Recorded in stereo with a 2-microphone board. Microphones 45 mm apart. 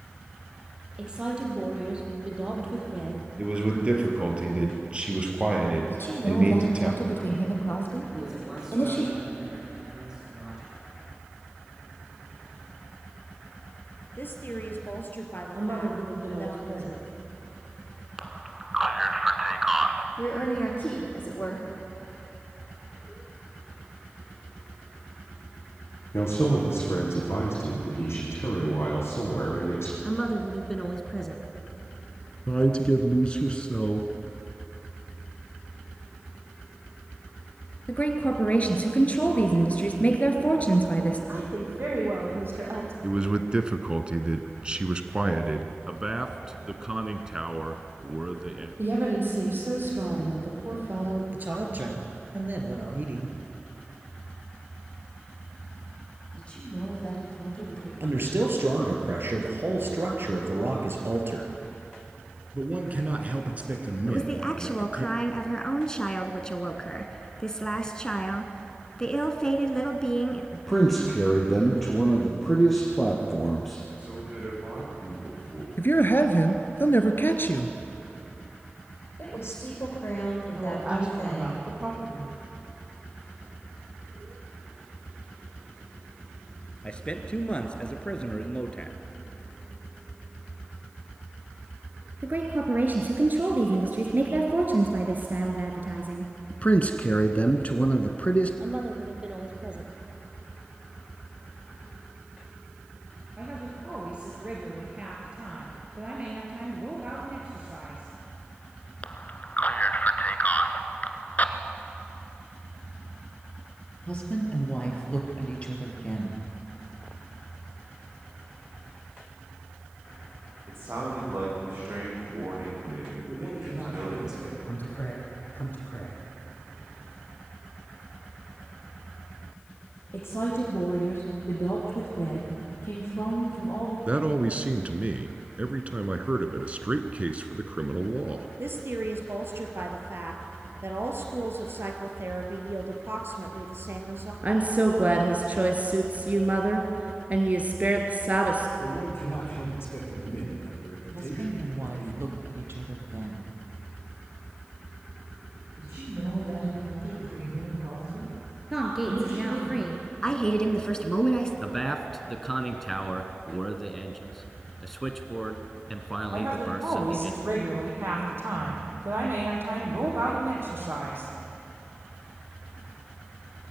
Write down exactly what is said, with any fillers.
Excited warriors bedaubed with red. It was with difficulty that she was quieted and made to tell. This theory is bolstered by Lombard and We're earning our keep, as it were. Now some of his friends advised him that he should tarry a while somewhere in its... Our mother would have been always present. Trying to give news for snow. The great corporations who control these industries make their fortunes by this. I think very well, Mister Utt. It was with difficulty that she was quieted. Abaft the conning tower were the... The evidence seems so strong that the poor fellow... The child drank, and then went on eating. Under still stronger pressure, the whole structure of the rock is altered. But one cannot help expecting a miracle. It was the actual crying of her own child which awoke her. This last child, the ill-fated little being... The prince carried them to one of the prettiest platforms. If you're ahead of him, he'll never catch you. It was steeple crowned and that I I spent two months as a prisoner in Lotan. The great corporations who control these industries make their fortunes by this style of advertising. The prince carried them to one of the prettiest... A mother would have been always present. I have always sit regularly half the time, but I may have time to go out and exercise. Cleared for takeoff. Husband and wife looked at each other again. It sounded like a strange warning. Come to Craig. Come to Craig. Excited warriors, bedaubed with red, came thronging from all... That always seemed to me, every time I heard of it, a straight case for the criminal law. This theory is bolstered by the fact that all schools of psychotherapy yield approximately the same result. I'm so glad his choice suits you, Mother, and he has spared the Sabbath school. Husband and wife looked at each other then. Did you know that Tom Gates is now free. I hated him the first moment I... Abaft the conning tower were the engines, the switchboard, and finally the burst of the engine. Regularly half the time, but I may have time to go about and exercise.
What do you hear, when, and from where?
1.0 s a woman speaking: 20° right (ahead or behind), 5 m
3.4 s a man speaking: 25° right (ahead or behind), 3.5 m
5.9 s a woman speaking: 55° left (ahead or behind), 5 m
8.1 s a man speaking: 15° right (ahead or behind), 7 m
14.2 s a woman speaking: 45° left (ahead or behind), 3 m
15.5 s a woman speaking: 75° right (ahead or behind), 5.5 m
18.2 s a man speaking: 5° right (ahead or behind), 1.5 m
20.2 s a woman speaking: 45° left (ahead or behind), 6 m
26.1 s a man speaking: 80° left, 5 m
30.0 s a woman speaking: 10° left (ahead or behind), 1.6 m
32.5 s a man speaking: 25° left (ahead or behind), 1.3 m
37.9 s a woman speaking: 35° left (ahead or behind), 2.5 m
41.3 s a woman speaking: 60° right (ahead or behind), 6 m
43.0 s a man speaking: 25° right (ahead or behind), 1.1 m
45.9 s a man speaking: 15° right (ahead or behind), 1.1 m
48.8 s a woman speaking: 55° right (ahead or behind), 5.5 m
51.3 s a man speaking: 45° right (ahead or behind), 3 m
56.4 s a woman speaking: 30° left (ahead or behind), 7.5 m
58.0 s a man speaking: 60° right (ahead or behind), 3.5 m
62.5 s a man speaking: 35° right (ahead or behind), 2 m
64.1 s a woman speaking: 20° left (ahead or behind), 1.2 m
70.5 s a man speaking: 5° left (ahead or behind), 3 m
74.0 s a man speaking: 35° right (ahead or behind), 9 m
75.8 s a man speaking: 55° left (ahead or behind), 1.7 m
79.2 s a woman speaking: 70° left (ahead or behind), 5.5 m
80.6 s a woman speaking: 25° right (ahead or behind), 5.5 m
86.8 s a man speaking: 25° left (ahead or behind), 1.8 m
92.2 s a woman speaking: 50° right (ahead or behind), 1.8 m
96.5 s a man speaking: 35° left (ahead or behind), 1.2 m
98.6 s a woman speaking: 25° right (ahead or behind), 3 m
103.4 s a woman speaking: 25° right (ahead or behind), 2.5 m
109.0 s a man speaking: 40° left (ahead or behind), 1.3 m
114.1 s a woman speaking: 30° left (ahead or behind), 3 m
120.7 s a man speaking: 65° right (ahead or behind), 9 m
123.2 s a man speaking: 15° right (ahead or behind), 8 m
124.7 s a man speaking: 45° left (ahead or behind), 5.5 m
130.1 s a woman speaking: 65° left (ahead or behind), 4 m
134.1 s a man speaking: 30° right (ahead or behind), 1.1 m
138.6 s a woman speaking: 65° right (ahead or behind), 2 m
144.4 s a woman speaking: 35° right (ahead or behind), 1.9 m
148.8 s a man speaking: 65° left (ahead or behind), 6.5 m
151.1 s a woman speaking: 70° right (ahead or behind), 4 m
155.8 s a woman speaking: 80° right, 9.5 m
158.7 s a woman speaking: 5° right (ahead or behind), 2 m
160.2 s a woman speaking: 20° left (ahead or behind), 1.6 m
161.6 s a man speaking: 5° left (ahead or behind), 1.4 m
166.3 s a woman speaking: 60° right (ahead or behind), 5 m